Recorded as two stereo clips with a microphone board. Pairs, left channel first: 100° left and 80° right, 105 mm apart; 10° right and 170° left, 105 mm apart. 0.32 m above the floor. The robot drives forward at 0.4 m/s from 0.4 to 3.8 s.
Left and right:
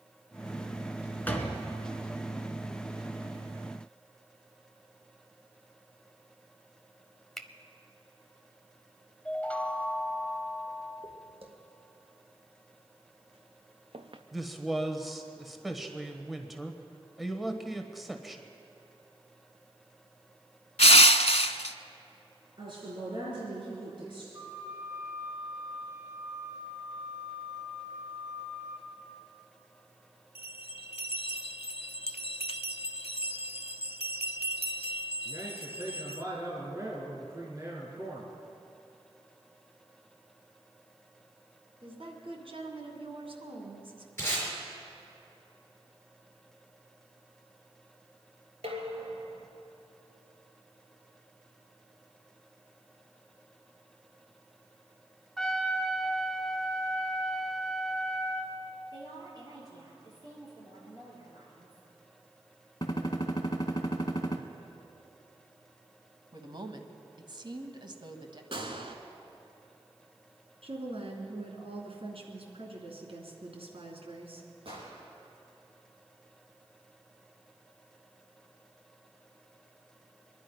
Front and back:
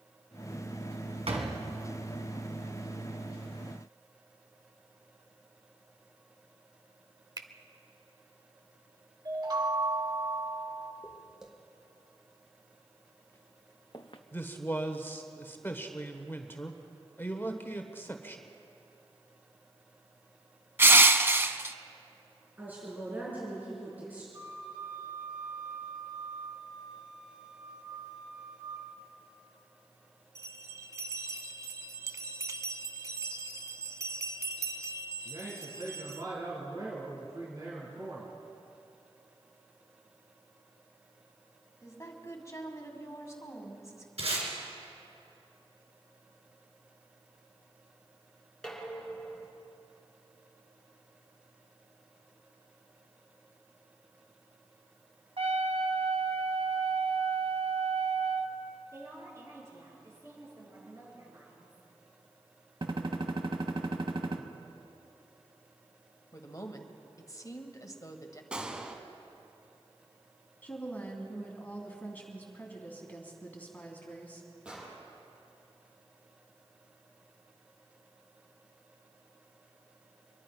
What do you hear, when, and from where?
1.3 s a door slam: 175° left, 1.8 m
7.4 s a finger snap: 175° right, 0.8 m
9.2 s a chime: 165° left, 1.1 m
11.0 s footsteps: 105° right, 4 m; by 14.2 s 45° right, 1.3 m
14.3 s a man speaking: 10° left, 1.3 m
20.8 s crushing: 105° left, 0.6 m
22.6 s a woman speaking: 115° right, 4 m
24.3 s a flute: 135° right, 3 m
30.4 s a bell: 115° left, 0.5 m
35.2 s a man speaking: 135° right, 3 m
41.8 s a woman speaking: 70° right, 2.5 m
44.2 s tape being pulled: 165° left, 5 m
48.6 s dishes clattering: 90° right, 2.5 m
55.4 s a trumpet: 175° right, 1.1 m
58.9 s a woman speaking: 130° right, 7 m
62.8 s a gunshot: 140° left, 1.2 m
66.3 s a woman speaking: 60° right, 1.5 m
68.5 s a gunshot: 110° right, 1.5 m
70.6 s a woman speaking: 85° right, 3 m
74.7 s an explosion: 110° right, 7.5 m